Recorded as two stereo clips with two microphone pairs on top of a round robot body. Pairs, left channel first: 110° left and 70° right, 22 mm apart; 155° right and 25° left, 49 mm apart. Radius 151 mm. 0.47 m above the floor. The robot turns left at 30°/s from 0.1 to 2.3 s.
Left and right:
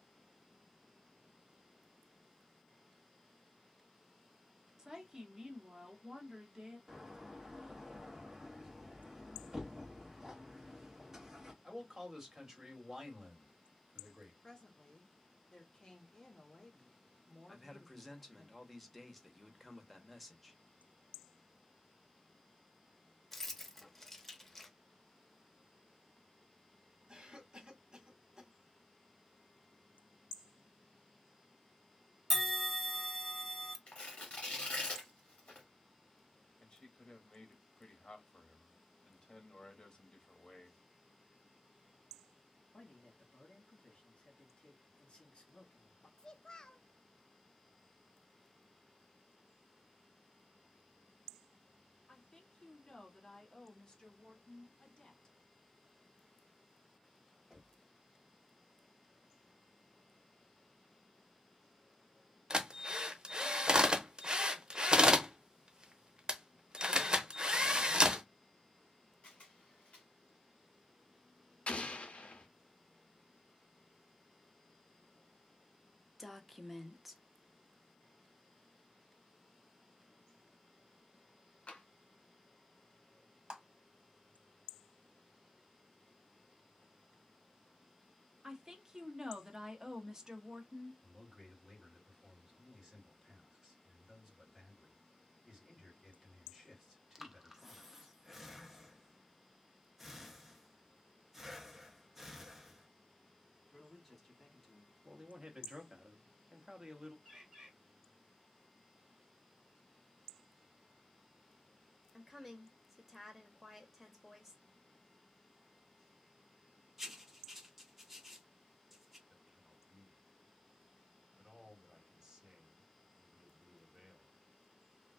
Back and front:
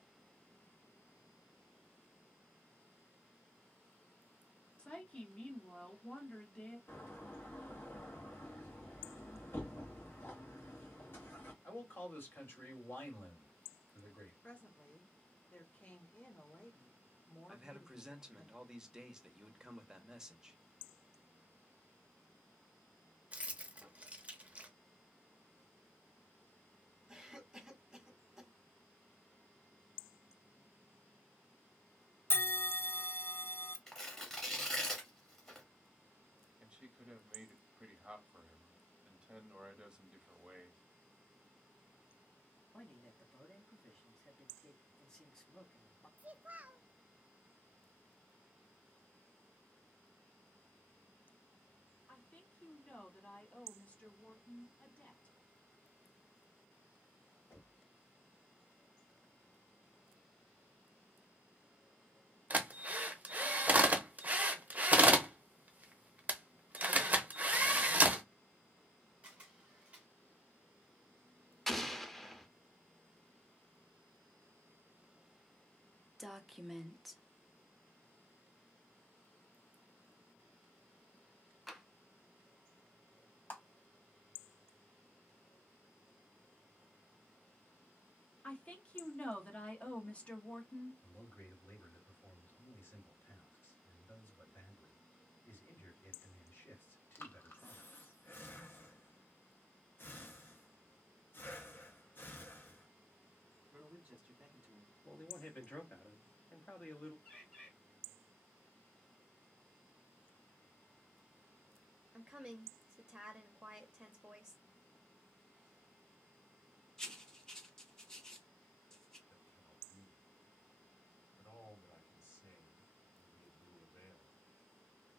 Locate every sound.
4.8 s a woman speaking: 90° right, 1.3 m
6.9 s a door slam: 125° right, 1.2 m
11.6 s a man speaking: 120° right, 1.9 m
14.4 s a woman speaking: 165° left, 1.0 m
17.5 s a man speaking: 15° right, 0.9 m
23.3 s keys jangling: 10° left, 0.8 m
27.1 s a cough: 50° right, 1.3 m
32.3 s a bell: 145° right, 0.7 m
33.9 s tearing paper: 130° left, 0.6 m
36.6 s a man speaking: 65° left, 1.2 m
42.7 s a man speaking: 130° left, 1.1 m
46.2 s a child speaking: 45° left, 0.6 m
52.1 s a woman speaking: 165° left, 1.6 m
57.5 s knocking: 120° right, 1.7 m
62.5 s a drill: 30° right, 0.6 m
69.2 s a camera shutter: 90° left, 0.5 m
71.7 s an explosion: 120° left, 0.5 m
76.2 s a woman speaking: 50° right, 0.8 m
81.7 s tapping: 115° left, 0.9 m
83.5 s a clap: 105° right, 1.5 m
88.4 s a woman speaking: 95° right, 1.0 m
91.0 s a man speaking: 135° right, 2.0 m
97.2 s breathing: 125° right, 0.8 m
103.7 s a man speaking: 20° left, 1.1 m
105.0 s a man speaking: 100° right, 1.1 m
107.2 s a bird: 100° right, 1.9 m
112.1 s a woman speaking: 20° right, 0.9 m
117.0 s writing: 75° right, 1.0 m
119.3 s a man speaking: 125° right, 1.9 m